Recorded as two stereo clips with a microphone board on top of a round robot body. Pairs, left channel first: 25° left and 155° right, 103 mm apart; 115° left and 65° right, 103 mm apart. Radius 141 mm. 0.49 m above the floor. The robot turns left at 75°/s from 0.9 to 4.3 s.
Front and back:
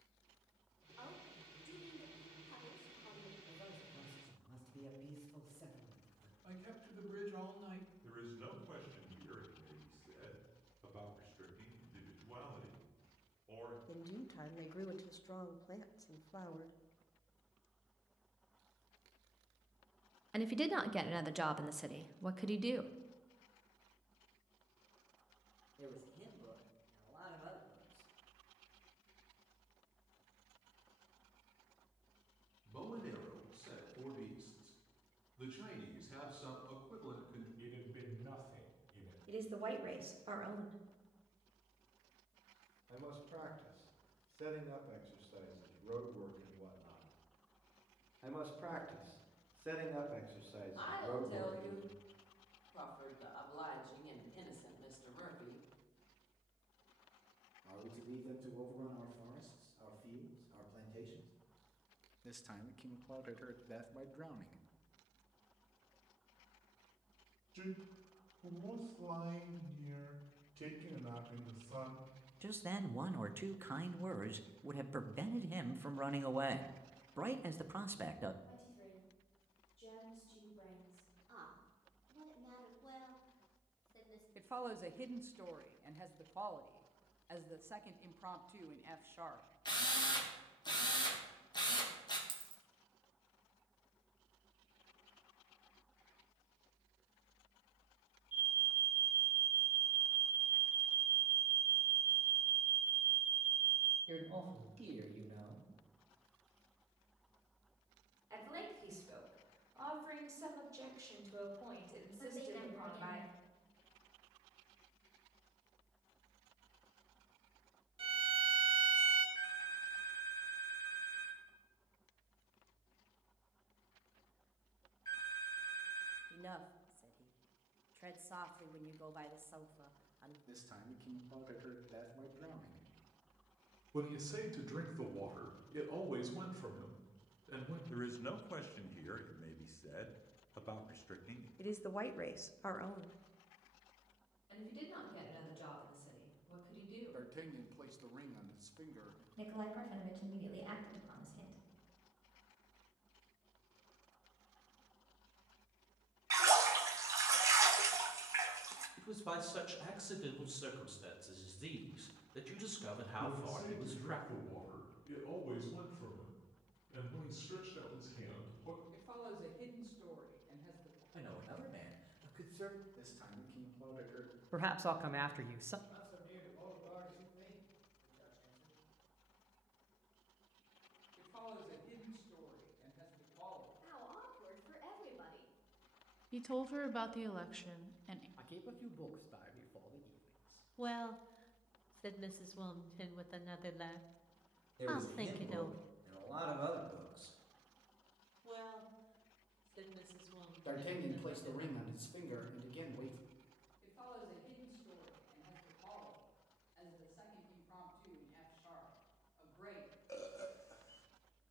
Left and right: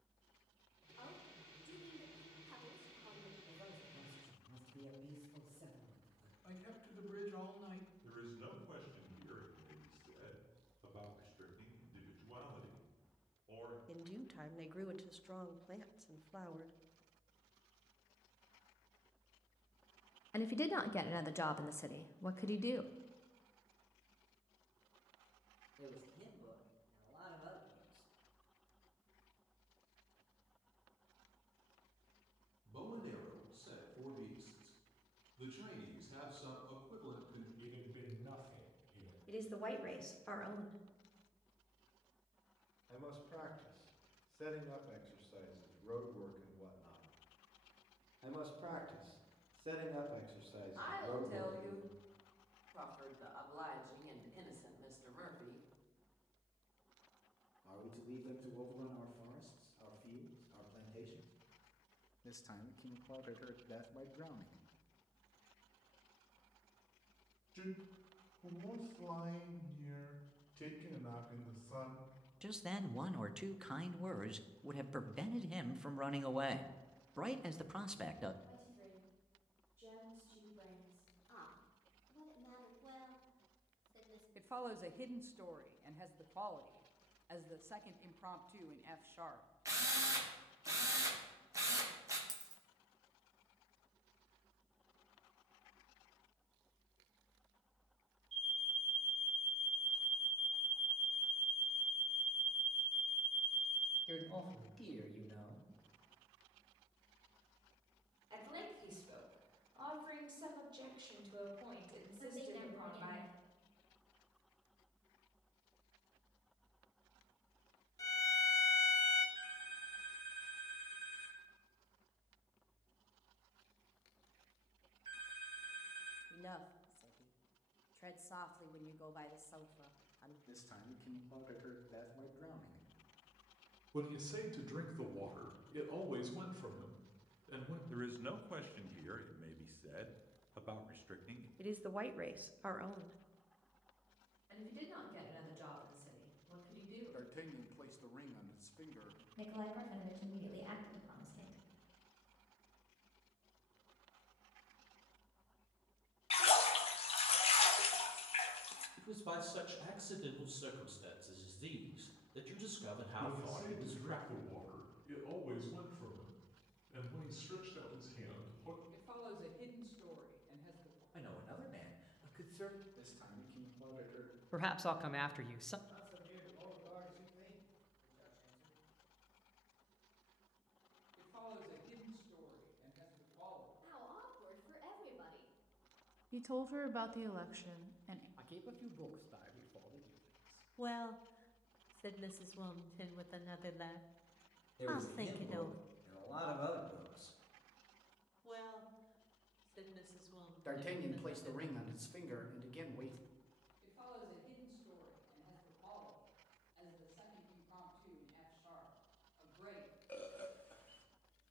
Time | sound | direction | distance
1.0 | a woman speaking | 140° left | 2 m
3.5 | a man speaking | straight ahead | 3.5 m
6.4 | a man speaking | straight behind | 2.5 m
8.0 | a man speaking | 90° right | 2 m
13.9 | a woman speaking | 20° left | 0.7 m
20.3 | a woman speaking | 115° left | 0.7 m
25.8 | a man speaking | 95° right | 1.6 m
32.6 | a man speaking | 80° right | 2.5 m
37.6 | a man speaking | 105° right | 3.5 m
39.3 | a woman speaking | 165° right | 1.8 m
42.9 | a man speaking | 160° right | 2 m
48.2 | a man speaking | 85° right | 2 m
50.8 | a woman speaking | 5° right | 2.5 m
57.6 | a man speaking | 130° right | 1.8 m
62.2 | a man speaking | 110° left | 0.8 m
67.5 | a man speaking | 170° right | 2.5 m
72.4 | a man speaking | 140° right | 0.8 m
78.5 | a woman speaking | straight ahead | 2.5 m
81.3 | a woman speaking | 165° left | 1.8 m
82.8 | a woman speaking | 25° right | 1.8 m
84.3 | a woman speaking | 110° right | 0.7 m
89.7 | a drill | 15° right | 1.5 m
92.3 | a dropped coin | 115° right | 1.1 m
98.3 | an alarm | 80° right | 3 m
104.1 | a man speaking | 160° right | 2.5 m
108.3 | a woman speaking | 100° right | 2.5 m
112.2 | a woman speaking | 45° right | 3.5 m
118.0 | a violin | 170° left | 1.4 m
119.3 | a phone ringing | 30° right | 2 m
126.3 | a woman speaking | 150° left | 0.8 m
130.5 | a man speaking | 160° left | 1.5 m
133.9 | a man speaking | 110° right | 1.9 m
137.9 | a man speaking | 15° right | 0.9 m
141.6 | a woman speaking | 10° right | 0.7 m
144.5 | a woman speaking | 5° right | 3.5 m
147.1 | a man speaking | 165° left | 1.1 m
149.4 | a woman speaking | 120° right | 3.5 m
156.3 | a splash | 140° left | 0.5 m
159.0 | a man speaking | 70° right | 1.5 m
163.2 | a man speaking | 20° left | 3 m
168.9 | a woman speaking | 110° right | 1.8 m
171.1 | a man speaking | 155° right | 1.4 m
172.9 | a man speaking | 100° right | 3 m
174.5 | a man speaking | 170° right | 0.7 m
175.9 | a man speaking | 10° right | 4 m
181.2 | a woman speaking | 50° right | 2.5 m
183.8 | a woman speaking | 40° right | 2 m
186.3 | a woman speaking | 55° right | 0.7 m
188.4 | a man speaking | 25° right | 0.9 m
190.8 | a woman speaking | 80° left | 0.7 m
194.8 | a man speaking | 165° left | 2.5 m
198.4 | a woman speaking | 155° right | 1.5 m
200.7 | a man speaking | 30° left | 1.9 m
203.8 | a woman speaking | 45° right | 4 m
210.1 | a bird | 55° left | 1.1 m